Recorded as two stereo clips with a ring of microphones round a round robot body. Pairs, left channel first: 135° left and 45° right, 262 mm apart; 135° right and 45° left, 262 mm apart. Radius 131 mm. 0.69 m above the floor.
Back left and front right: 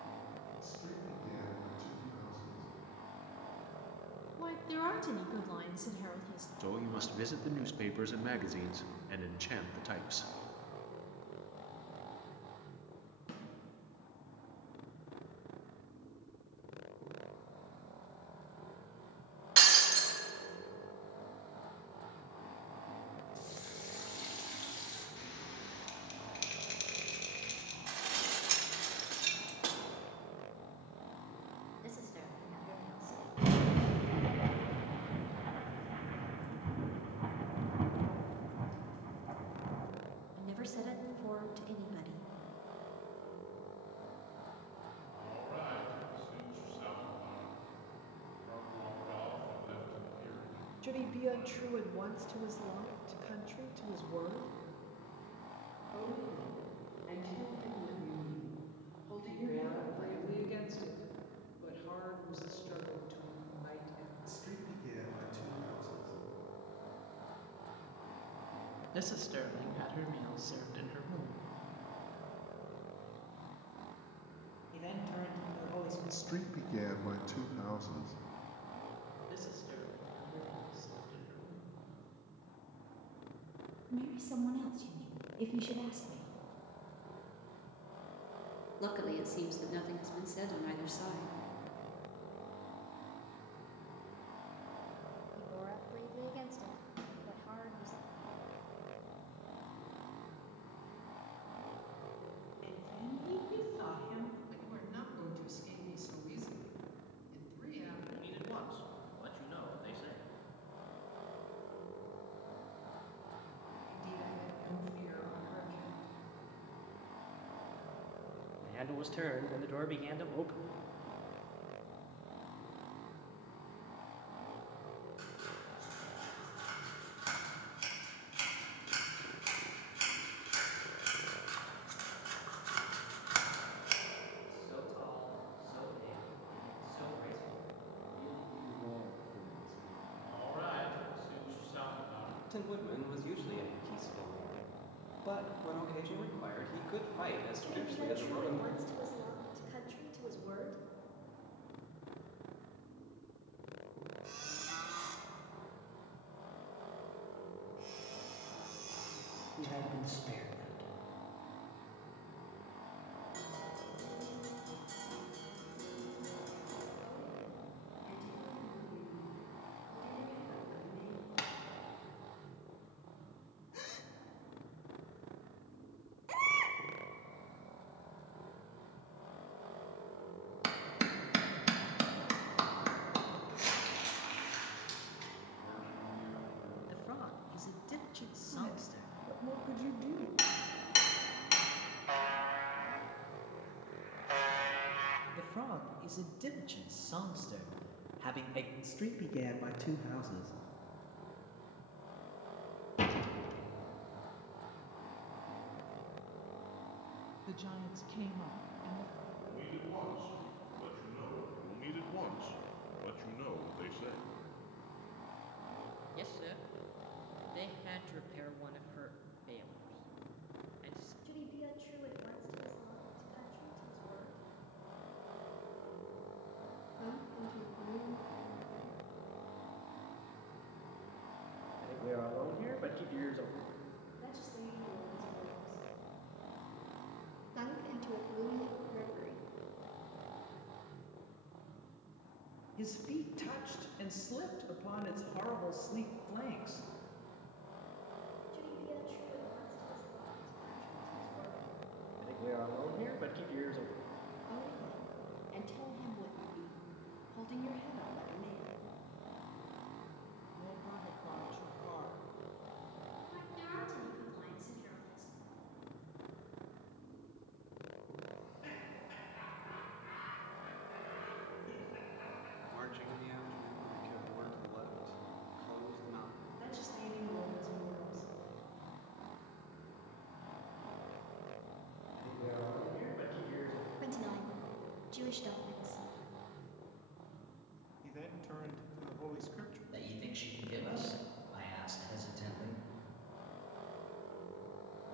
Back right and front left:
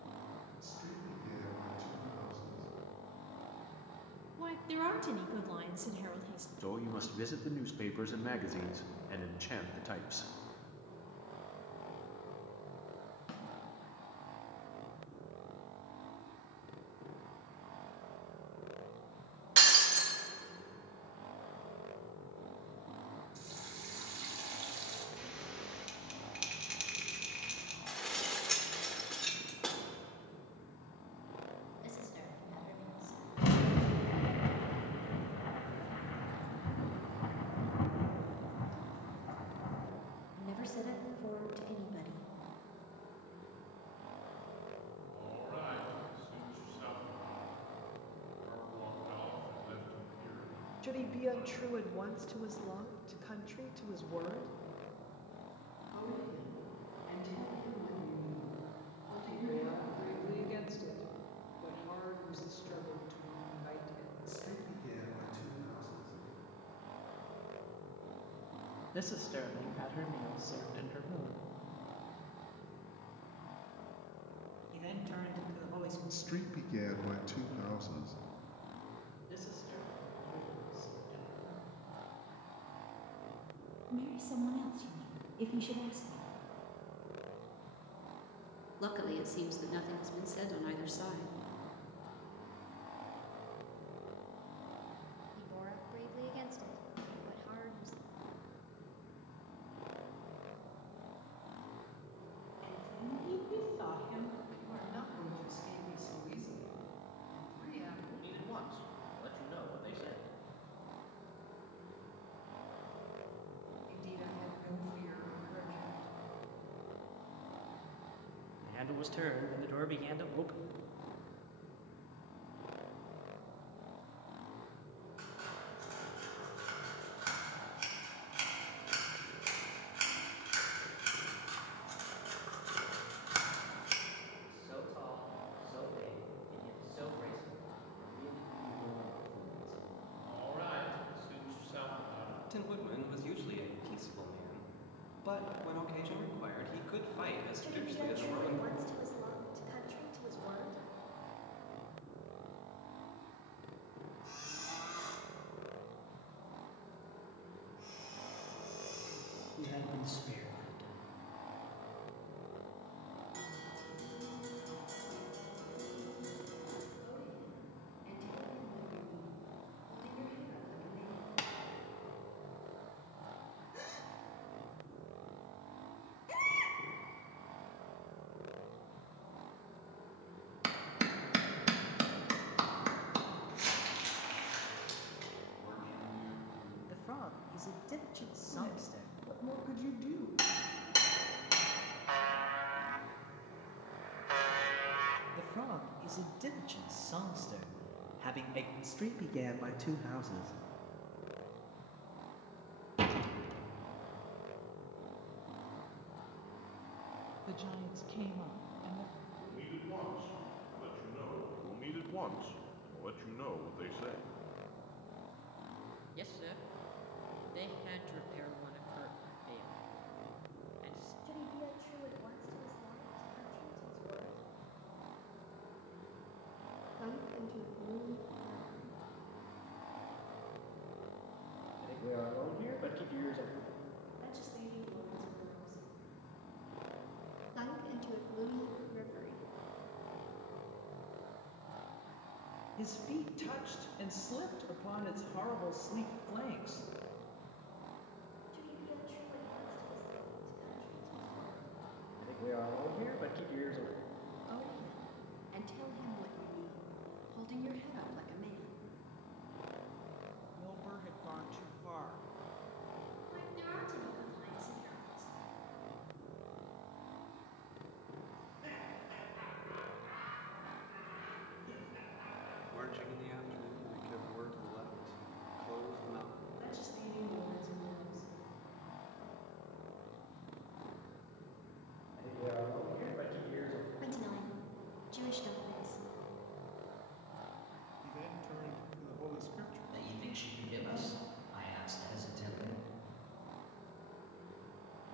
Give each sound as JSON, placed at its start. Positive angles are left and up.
{"t": 0.6, "sound": "a man speaking", "azimuth_deg": 70, "distance_m": 4.5}
{"t": 4.4, "sound": "a woman speaking", "azimuth_deg": 80, "distance_m": 0.6}
{"t": 6.6, "sound": "a man speaking", "azimuth_deg": -60, "distance_m": 0.6}
{"t": 13.3, "sound": "a snare drum", "azimuth_deg": -165, "distance_m": 1.5}
{"t": 19.6, "sound": "breaking glass", "azimuth_deg": -5, "distance_m": 1.6}
{"t": 23.4, "sound": "a running tap", "azimuth_deg": 70, "distance_m": 1.4}
{"t": 25.2, "sound": "a bell", "azimuth_deg": 130, "distance_m": 1.1}
{"t": 27.9, "sound": "dishes clattering", "azimuth_deg": -45, "distance_m": 1.1}
{"t": 31.8, "sound": "a woman speaking", "azimuth_deg": -125, "distance_m": 1.6}
{"t": 33.4, "sound": "a crack", "azimuth_deg": -110, "distance_m": 0.9}
{"t": 40.4, "sound": "a woman speaking", "azimuth_deg": -80, "distance_m": 1.1}
{"t": 45.0, "sound": "a man speaking", "azimuth_deg": 5, "distance_m": 3.0}
{"t": 50.8, "sound": "a woman speaking", "azimuth_deg": -50, "distance_m": 0.7}
{"t": 55.9, "sound": "a woman speaking", "azimuth_deg": -140, "distance_m": 2.5}
{"t": 59.3, "sound": "a woman speaking", "azimuth_deg": 170, "distance_m": 1.5}
{"t": 64.3, "sound": "a man speaking", "azimuth_deg": -85, "distance_m": 4.0}
{"t": 68.9, "sound": "a woman speaking", "azimuth_deg": -55, "distance_m": 1.0}
{"t": 74.7, "sound": "a man speaking", "azimuth_deg": 75, "distance_m": 1.4}
{"t": 76.1, "sound": "a man speaking", "azimuth_deg": -155, "distance_m": 0.7}
{"t": 79.3, "sound": "a woman speaking", "azimuth_deg": -85, "distance_m": 2.0}
{"t": 83.9, "sound": "a woman speaking", "azimuth_deg": 5, "distance_m": 0.9}
{"t": 88.8, "sound": "a woman speaking", "azimuth_deg": -170, "distance_m": 1.2}
{"t": 95.4, "sound": "a woman speaking", "azimuth_deg": 30, "distance_m": 0.7}
{"t": 97.0, "sound": "a snare drum", "azimuth_deg": -95, "distance_m": 2.0}
{"t": 102.6, "sound": "a woman speaking", "azimuth_deg": 160, "distance_m": 2.0}
{"t": 104.5, "sound": "a woman speaking", "azimuth_deg": -50, "distance_m": 3.0}
{"t": 108.1, "sound": "a man speaking", "azimuth_deg": 155, "distance_m": 1.3}
{"t": 113.9, "sound": "a woman speaking", "azimuth_deg": 95, "distance_m": 1.8}
{"t": 118.6, "sound": "a man speaking", "azimuth_deg": 40, "distance_m": 0.7}
{"t": 125.2, "sound": "scissors", "azimuth_deg": 25, "distance_m": 4.0}
{"t": 131.3, "sound": "scissors", "azimuth_deg": -25, "distance_m": 1.3}
{"t": 134.4, "sound": "a man speaking", "azimuth_deg": 130, "distance_m": 3.5}
{"t": 138.5, "sound": "a man speaking", "azimuth_deg": -130, "distance_m": 0.9}
{"t": 140.1, "sound": "a man speaking", "azimuth_deg": 100, "distance_m": 2.5}
{"t": 142.5, "sound": "a man speaking", "azimuth_deg": -150, "distance_m": 1.3}
{"t": 147.6, "sound": "a woman speaking", "azimuth_deg": 20, "distance_m": 1.7}
{"t": 154.2, "sound": "a squeak", "azimuth_deg": -60, "distance_m": 1.4}
{"t": 159.6, "sound": "a man speaking", "azimuth_deg": -150, "distance_m": 1.3}
{"t": 163.3, "sound": "a guitar", "azimuth_deg": -10, "distance_m": 2.5}
{"t": 167.0, "sound": "a woman speaking", "azimuth_deg": 165, "distance_m": 4.0}
{"t": 171.4, "sound": "tapping", "azimuth_deg": 170, "distance_m": 0.8}
{"t": 173.7, "sound": "a gasp", "azimuth_deg": 145, "distance_m": 0.5}
{"t": 176.3, "sound": "a baby crying", "azimuth_deg": -75, "distance_m": 0.8}
{"t": 180.6, "sound": "a clap", "azimuth_deg": 0, "distance_m": 1.0}
{"t": 183.5, "sound": "crumpling", "azimuth_deg": 20, "distance_m": 3.5}
{"t": 185.6, "sound": "a man speaking", "azimuth_deg": 160, "distance_m": 2.5}
{"t": 186.9, "sound": "a man speaking", "azimuth_deg": 150, "distance_m": 0.6}
{"t": 188.2, "sound": "a woman speaking", "azimuth_deg": -90, "distance_m": 1.3}
{"t": 190.4, "sound": "hammering", "azimuth_deg": 150, "distance_m": 2.0}
{"t": 192.1, "sound": "a buzzer", "azimuth_deg": 15, "distance_m": 0.6}
{"t": 195.4, "sound": "a man speaking", "azimuth_deg": 5, "distance_m": 0.6}
{"t": 198.8, "sound": "a man speaking", "azimuth_deg": 130, "distance_m": 0.5}
{"t": 203.0, "sound": "a door slam", "azimuth_deg": 95, "distance_m": 0.6}
{"t": 207.5, "sound": "a woman speaking", "azimuth_deg": 0, "distance_m": 0.6}
{"t": 209.3, "sound": "a man speaking", "azimuth_deg": -40, "distance_m": 4.0}
{"t": 211.5, "sound": "a man speaking", "azimuth_deg": 150, "distance_m": 0.6}
{"t": 216.2, "sound": "a man speaking", "azimuth_deg": 0, "distance_m": 0.7}
{"t": 221.2, "sound": "a woman speaking", "azimuth_deg": 150, "distance_m": 1.3}
{"t": 227.0, "sound": "a woman speaking", "azimuth_deg": 125, "distance_m": 1.0}
{"t": 231.8, "sound": "a man speaking", "azimuth_deg": -110, "distance_m": 1.0}
{"t": 234.2, "sound": "a woman speaking", "azimuth_deg": 60, "distance_m": 2.0}
{"t": 237.6, "sound": "a woman speaking", "azimuth_deg": -100, "distance_m": 1.2}
{"t": 242.8, "sound": "a woman speaking", "azimuth_deg": 175, "distance_m": 0.8}
{"t": 248.5, "sound": "a woman speaking", "azimuth_deg": -115, "distance_m": 2.5}
{"t": 252.2, "sound": "a man speaking", "azimuth_deg": -85, "distance_m": 0.9}
{"t": 254.5, "sound": "a woman speaking", "azimuth_deg": 75, "distance_m": 1.0}
{"t": 260.6, "sound": "a woman speaking", "azimuth_deg": 130, "distance_m": 0.5}
{"t": 263.3, "sound": "a woman speaking", "azimuth_deg": 90, "distance_m": 3.5}
{"t": 268.3, "sound": "laughter", "azimuth_deg": 120, "distance_m": 3.5}
{"t": 272.7, "sound": "a man speaking", "azimuth_deg": -45, "distance_m": 1.3}
{"t": 276.6, "sound": "a woman speaking", "azimuth_deg": -85, "distance_m": 4.0}
{"t": 282.2, "sound": "a man speaking", "azimuth_deg": 150, "distance_m": 3.5}
{"t": 284.0, "sound": "a woman speaking", "azimuth_deg": -90, "distance_m": 1.2}
{"t": 288.0, "sound": "a man speaking", "azimuth_deg": 45, "distance_m": 1.0}
{"t": 289.9, "sound": "a man speaking", "azimuth_deg": 5, "distance_m": 3.0}